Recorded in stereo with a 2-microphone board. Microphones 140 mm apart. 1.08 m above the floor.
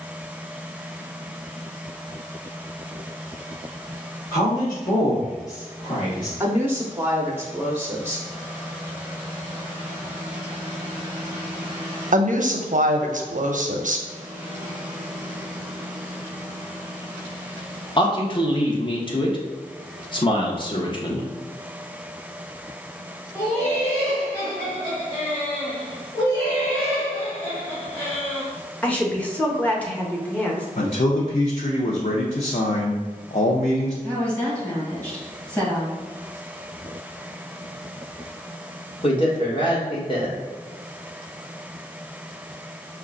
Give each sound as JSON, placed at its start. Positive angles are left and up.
{"t": 4.3, "sound": "a woman speaking", "side_deg": 35, "distance_m": 1.9}
{"t": 6.4, "sound": "a woman speaking", "side_deg": -15, "distance_m": 0.7}
{"t": 12.1, "sound": "a woman speaking", "side_deg": -65, "distance_m": 0.6}
{"t": 18.0, "sound": "a man speaking", "side_deg": 35, "distance_m": 0.9}
{"t": 23.4, "sound": "laughter", "side_deg": 10, "distance_m": 1.2}
{"t": 28.8, "sound": "a woman speaking", "side_deg": 10, "distance_m": 0.9}
{"t": 30.8, "sound": "a man speaking", "side_deg": 50, "distance_m": 0.7}
{"t": 34.0, "sound": "a woman speaking", "side_deg": 10, "distance_m": 1.6}
{"t": 39.0, "sound": "a man speaking", "side_deg": 35, "distance_m": 1.5}